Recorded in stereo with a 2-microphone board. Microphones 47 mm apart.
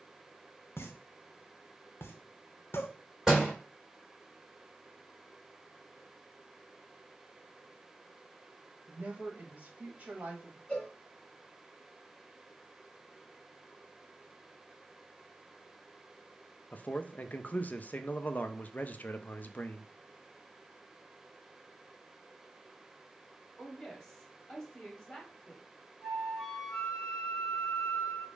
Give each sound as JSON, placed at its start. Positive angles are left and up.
{"t": 0.8, "sound": "a pop", "side_deg": 55, "distance_m": 0.8}
{"t": 3.3, "sound": "a door slam", "side_deg": -5, "distance_m": 2.5}
{"t": 8.9, "sound": "a woman speaking", "side_deg": -30, "distance_m": 1.5}
{"t": 10.7, "sound": "a cowbell", "side_deg": 20, "distance_m": 1.7}
{"t": 16.7, "sound": "a man speaking", "side_deg": 35, "distance_m": 0.5}
{"t": 23.6, "sound": "a woman speaking", "side_deg": 10, "distance_m": 1.8}
{"t": 26.0, "sound": "a flute", "side_deg": 0, "distance_m": 2.5}